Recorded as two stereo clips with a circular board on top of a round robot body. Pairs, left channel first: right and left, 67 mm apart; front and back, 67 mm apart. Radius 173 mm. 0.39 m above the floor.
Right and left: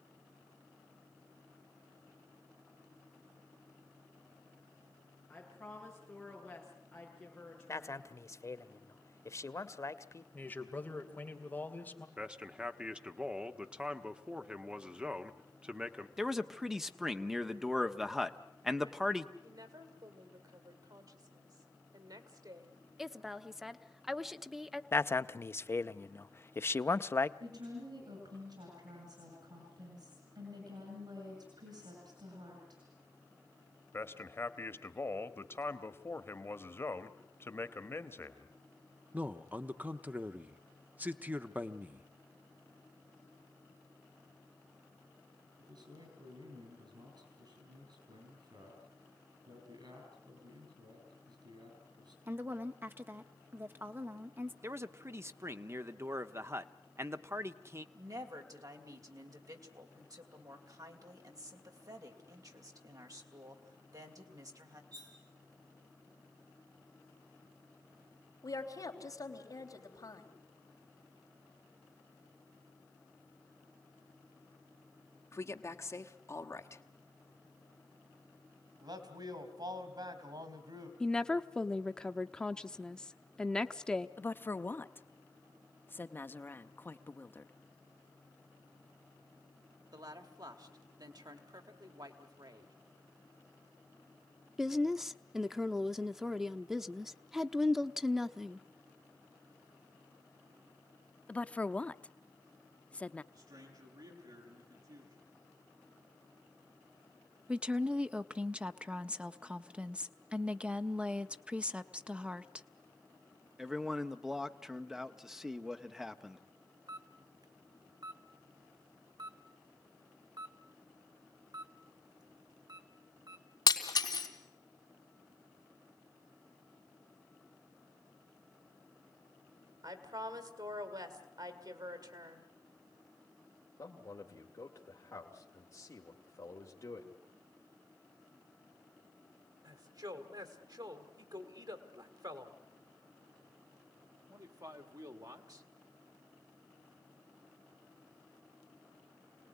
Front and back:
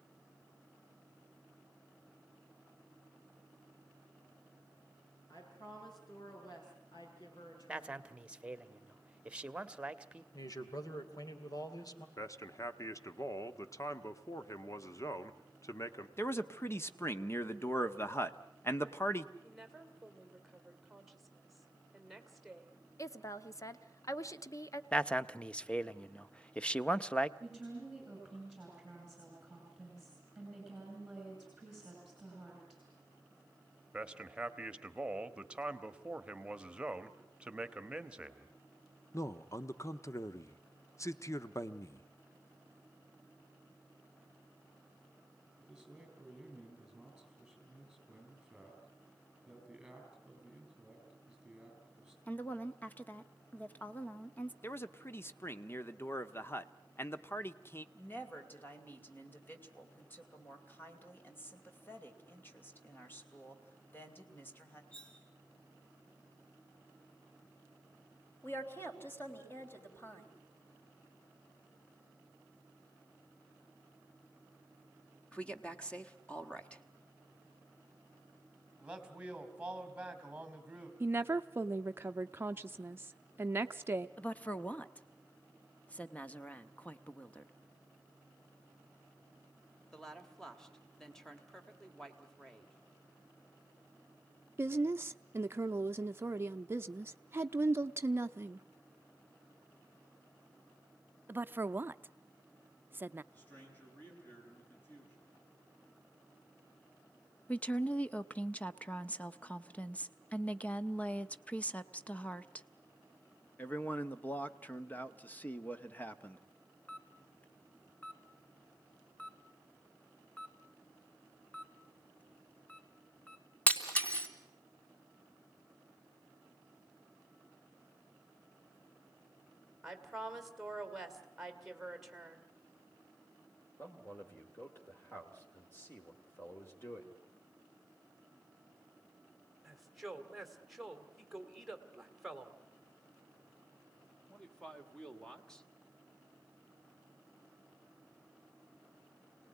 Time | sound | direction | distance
5.3 | a woman speaking | 5° right | 7.5 m
7.7 | a man speaking | 110° right | 1.4 m
10.3 | a man speaking | 25° right | 3 m
12.2 | a man speaking | 20° left | 1.5 m
16.2 | a man speaking | 10° left | 1.3 m
19.4 | a woman speaking | 90° left | 3 m
23.0 | a woman speaking | 5° left | 1.2 m
24.9 | a man speaking | 65° right | 0.9 m
27.4 | a woman speaking | 90° left | 6 m
33.9 | a man speaking | 115° right | 1.7 m
39.1 | a man speaking | 30° left | 1.0 m
45.6 | a man speaking | 95° left | 9 m
52.3 | a woman speaking | 50° left | 1.5 m
54.6 | a man speaking | 50° left | 1.1 m
58.0 | a woman speaking | 60° left | 3 m
64.9 | cutlery clinking | 75° left | 5 m
68.4 | a woman speaking | 60° right | 3.5 m
75.3 | a woman speaking | 70° right | 1.9 m
78.8 | a man speaking | 100° left | 3.5 m
81.0 | a woman speaking | 160° right | 0.8 m
84.2 | a woman speaking | 55° right | 1.3 m
89.9 | a woman speaking | 80° left | 2.5 m
94.6 | a woman speaking | 170° left | 0.9 m
101.3 | a woman speaking | 145° right | 0.8 m
103.3 | a man speaking | 65° left | 8 m
107.5 | a woman speaking | 40° left | 1.0 m
113.6 | a man speaking | 15° left | 1.3 m
116.9 | a camera shutter | 70° left | 1.3 m
123.7 | breaking glass | 70° right | 3 m
129.8 | a woman speaking | 95° left | 3 m
133.8 | a man speaking | 55° right | 2.5 m
139.6 | a man speaking | 90° left | 2.5 m
144.3 | a man speaking | 75° left | 2.5 m